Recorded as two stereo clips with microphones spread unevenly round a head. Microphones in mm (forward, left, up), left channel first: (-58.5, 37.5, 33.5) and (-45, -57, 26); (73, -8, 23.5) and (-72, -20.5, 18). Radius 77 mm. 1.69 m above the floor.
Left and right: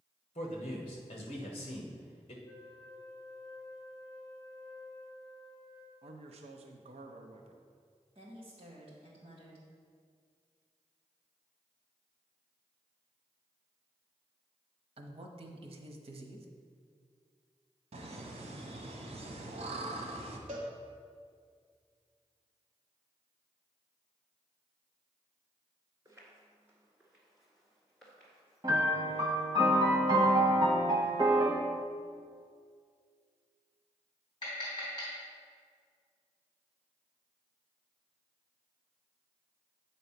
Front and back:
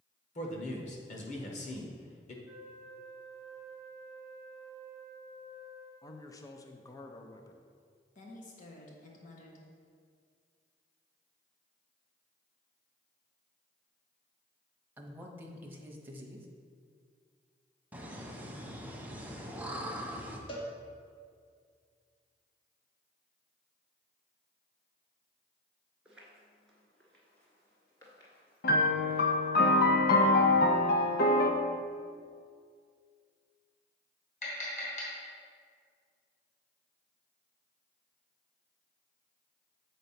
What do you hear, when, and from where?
0.3 s a man speaking: 50° left, 1.3 m
2.4 s a flute: 10° right, 2.5 m
6.0 s a man speaking: 65° right, 0.6 m
8.2 s a woman speaking: 35° right, 1.5 m
15.0 s a man speaking: 95° right, 1.1 m
17.9 s laughter: 95° right, 1.2 m
20.5 s a cowbell: 40° right, 1.1 m
26.1 s footsteps: 100° right, 1.7 m; by 29.4 s 40° left, 2 m
28.6 s a piano: 15° right, 0.8 m
34.4 s tapping: 45° left, 3 m